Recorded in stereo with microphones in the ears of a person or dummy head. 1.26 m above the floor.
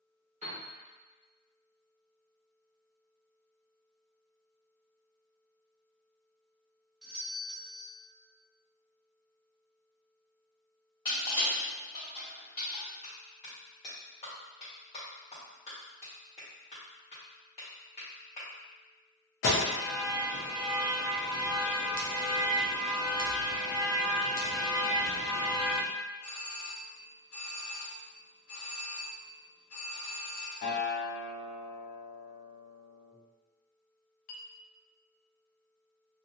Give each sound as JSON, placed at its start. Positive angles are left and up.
{"t": 0.4, "sound": "a piano", "side_deg": -40, "distance_m": 1.3}
{"t": 7.0, "sound": "a doorbell", "side_deg": -5, "distance_m": 0.6}
{"t": 11.1, "sound": "crushing", "side_deg": 20, "distance_m": 1.9}
{"t": 13.0, "sound": "a clap", "side_deg": 30, "distance_m": 1.7}
{"t": 19.4, "sound": "an alarm", "side_deg": 70, "distance_m": 0.9}
{"t": 26.2, "sound": "a doorbell", "side_deg": 60, "distance_m": 1.9}
{"t": 30.6, "sound": "a guitar", "side_deg": 55, "distance_m": 1.6}
{"t": 34.3, "sound": "a clink", "side_deg": 75, "distance_m": 0.5}